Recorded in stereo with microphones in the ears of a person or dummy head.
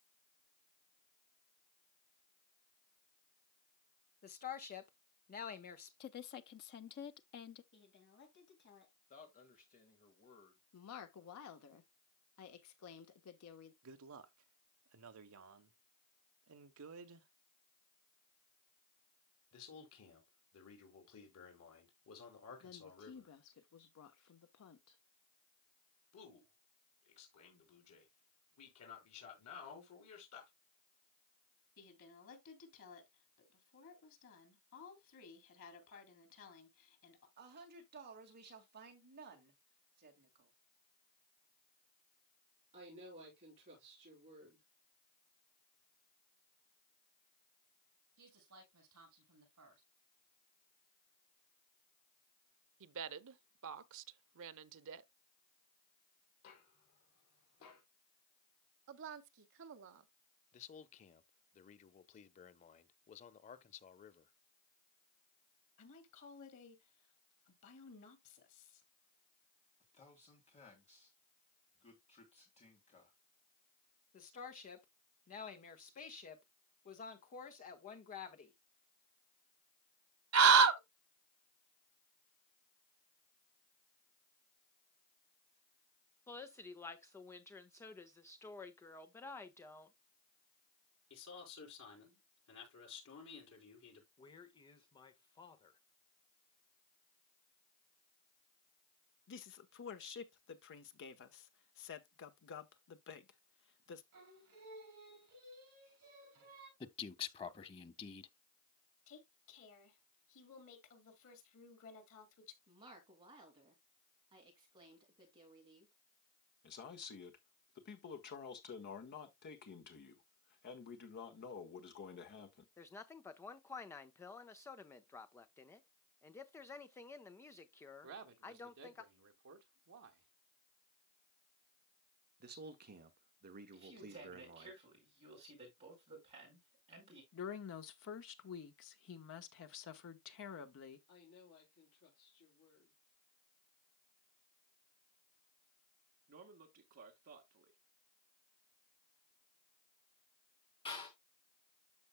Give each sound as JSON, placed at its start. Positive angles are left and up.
{"t": 4.2, "sound": "a woman speaking", "side_deg": 50, "distance_m": 1.0}
{"t": 6.0, "sound": "a woman speaking", "side_deg": 50, "distance_m": 0.6}
{"t": 7.7, "sound": "a woman speaking", "side_deg": 60, "distance_m": 2.0}
{"t": 9.1, "sound": "a man speaking", "side_deg": 45, "distance_m": 2.0}
{"t": 10.7, "sound": "a woman speaking", "side_deg": 75, "distance_m": 1.1}
{"t": 13.8, "sound": "a man speaking", "side_deg": -65, "distance_m": 0.9}
{"t": 19.5, "sound": "a man speaking", "side_deg": 75, "distance_m": 2.5}
{"t": 22.6, "sound": "a woman speaking", "side_deg": 80, "distance_m": 1.0}
{"t": 26.1, "sound": "a man speaking", "side_deg": 75, "distance_m": 3.5}
{"t": 31.8, "sound": "a woman speaking", "side_deg": 65, "distance_m": 3.5}
{"t": 37.4, "sound": "a woman speaking", "side_deg": -45, "distance_m": 1.9}
{"t": 42.7, "sound": "a woman speaking", "side_deg": -30, "distance_m": 4.5}
{"t": 48.2, "sound": "a woman speaking", "side_deg": -70, "distance_m": 6.5}
{"t": 52.8, "sound": "a woman speaking", "side_deg": -70, "distance_m": 0.7}
{"t": 56.4, "sound": "footsteps", "side_deg": 65, "distance_m": 4.0}
{"t": 58.9, "sound": "a woman speaking", "side_deg": -55, "distance_m": 1.0}
{"t": 60.5, "sound": "a man speaking", "side_deg": 30, "distance_m": 0.8}
{"t": 65.8, "sound": "a woman speaking", "side_deg": 60, "distance_m": 2.5}
{"t": 69.8, "sound": "a man speaking", "side_deg": 40, "distance_m": 3.0}
{"t": 74.1, "sound": "a woman speaking", "side_deg": 50, "distance_m": 1.4}
{"t": 80.3, "sound": "a scream", "side_deg": -75, "distance_m": 1.3}
{"t": 86.3, "sound": "a woman speaking", "side_deg": 20, "distance_m": 1.1}
{"t": 91.1, "sound": "a man speaking", "side_deg": 90, "distance_m": 5.0}
{"t": 94.2, "sound": "a man speaking", "side_deg": 30, "distance_m": 1.4}
{"t": 99.3, "sound": "a man speaking", "side_deg": 65, "distance_m": 1.0}
{"t": 104.1, "sound": "singing", "side_deg": -55, "distance_m": 6.0}
{"t": 106.8, "sound": "a man speaking", "side_deg": 25, "distance_m": 1.0}
{"t": 109.1, "sound": "a woman speaking", "side_deg": 65, "distance_m": 3.0}
{"t": 112.7, "sound": "a woman speaking", "side_deg": -20, "distance_m": 2.5}
{"t": 116.6, "sound": "a man speaking", "side_deg": 60, "distance_m": 1.5}
{"t": 122.8, "sound": "a man speaking", "side_deg": 20, "distance_m": 0.8}
{"t": 128.0, "sound": "a man speaking", "side_deg": -60, "distance_m": 1.3}
{"t": 132.4, "sound": "a man speaking", "side_deg": -40, "distance_m": 0.8}
{"t": 133.7, "sound": "a man speaking", "side_deg": -25, "distance_m": 5.0}
{"t": 137.3, "sound": "a woman speaking", "side_deg": 65, "distance_m": 1.0}
{"t": 141.1, "sound": "a woman speaking", "side_deg": 85, "distance_m": 3.0}
{"t": 146.3, "sound": "a man speaking", "side_deg": -45, "distance_m": 1.2}
{"t": 150.8, "sound": "a door slam", "side_deg": 35, "distance_m": 2.0}